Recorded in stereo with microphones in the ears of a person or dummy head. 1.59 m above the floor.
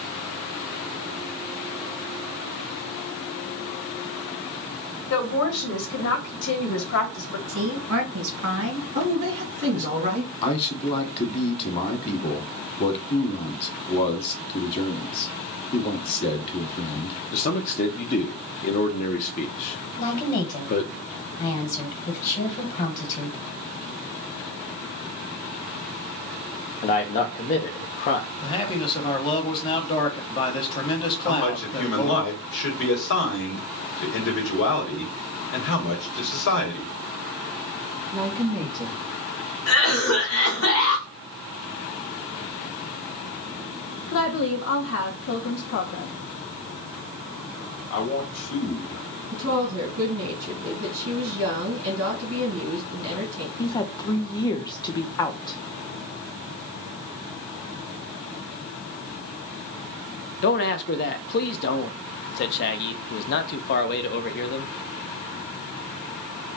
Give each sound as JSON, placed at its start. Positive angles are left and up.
{"t": 5.1, "sound": "a woman speaking", "side_deg": 65, "distance_m": 1.5}
{"t": 7.5, "sound": "a woman speaking", "side_deg": -90, "distance_m": 1.8}
{"t": 8.9, "sound": "a man speaking", "side_deg": -40, "distance_m": 1.6}
{"t": 10.4, "sound": "a man speaking", "side_deg": 35, "distance_m": 1.2}
{"t": 17.3, "sound": "a man speaking", "side_deg": 50, "distance_m": 0.7}
{"t": 20.0, "sound": "a woman speaking", "side_deg": 45, "distance_m": 1.4}
{"t": 26.8, "sound": "a man speaking", "side_deg": 50, "distance_m": 0.6}
{"t": 28.4, "sound": "a man speaking", "side_deg": 30, "distance_m": 1.1}
{"t": 31.2, "sound": "a man speaking", "side_deg": 65, "distance_m": 1.3}
{"t": 38.1, "sound": "a woman speaking", "side_deg": -35, "distance_m": 0.7}
{"t": 39.7, "sound": "a cough", "side_deg": 75, "distance_m": 1.2}
{"t": 44.1, "sound": "a woman speaking", "side_deg": 60, "distance_m": 0.7}
{"t": 47.9, "sound": "a man speaking", "side_deg": 85, "distance_m": 1.1}
{"t": 49.3, "sound": "a woman speaking", "side_deg": -85, "distance_m": 1.9}
{"t": 53.6, "sound": "a woman speaking", "side_deg": 20, "distance_m": 0.6}
{"t": 60.4, "sound": "a man speaking", "side_deg": 60, "distance_m": 0.6}